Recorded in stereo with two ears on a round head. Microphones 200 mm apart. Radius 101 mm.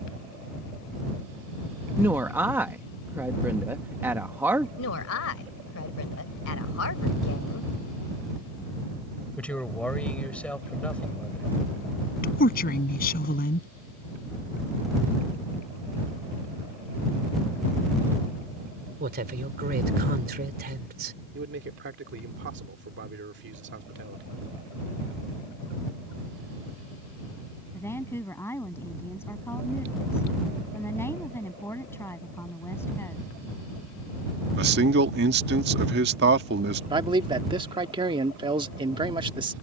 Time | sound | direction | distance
2.0 | a woman speaking | 10° right (ahead or behind) | ?
4.8 | a woman speaking | 65° left (ahead or behind) | ?
9.4 | a man speaking | 5° left (ahead or behind) | ?
12.2 | a woman speaking | 40° left (ahead or behind) | ?
19.0 | a woman speaking | 45° right (ahead or behind) | ?
21.3 | a man speaking | 55° right (ahead or behind) | ?
27.7 | a woman speaking | 10° left (ahead or behind) | ?
34.6 | a man speaking | 50° right (ahead or behind) | ?
36.9 | a man speaking | 20° right (ahead or behind) | ?